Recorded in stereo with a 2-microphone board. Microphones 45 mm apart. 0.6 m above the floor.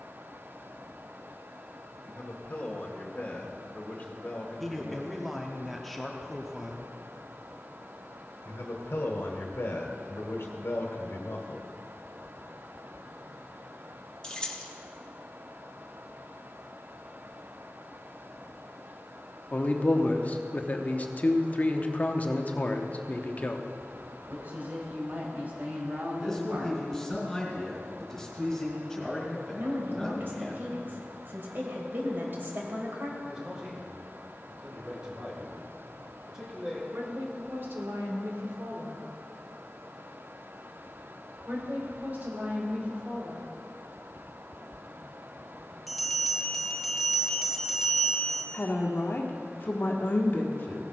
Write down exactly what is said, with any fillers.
You have a pillow on your bed for which the bell can Heed every line in that sharp profile. You have a pillow on your bed under which the bell can be muffled. Only bull moose with at least two three-inch prongs on its horns may be killed. Looks as if you might be staying around this will give you some idea of the displeasing, jarring effect. No one will notice that gaze, since it had been meant to step on the carpet. It's not easy. It's only right to lie you. Particularly, where do they propose to lie in wreath and follow? Where do they propose to lie in wreath and follow? Had I right for my own benefit,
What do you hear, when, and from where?
2.0 s a man speaking: 35° left (ahead or behind), 1.6 m
4.6 s a man speaking: centre (ahead or behind), 0.9 m
8.4 s a man speaking: 65° left (ahead or behind), 1.5 m
14.2 s keys jangling: 20° left (ahead or behind), 1.1 m
19.5 s a man speaking: 35° left (ahead or behind), 0.8 m
24.3 s a man speaking: 40° right (ahead or behind), 3 m
26.2 s a man speaking: 5° left (ahead or behind), 3.5 m
29.6 s a woman speaking: 50° right (ahead or behind), 2.5 m
33.2 s a man speaking: 20° right (ahead or behind), 2 m
36.9 s a woman speaking: 60° right (ahead or behind), 2 m
41.5 s a woman speaking: 45° right (ahead or behind), 3.5 m
45.9 s a bell: centre (ahead or behind), 1.5 m
48.5 s a woman speaking: 50° left (ahead or behind), 1.3 m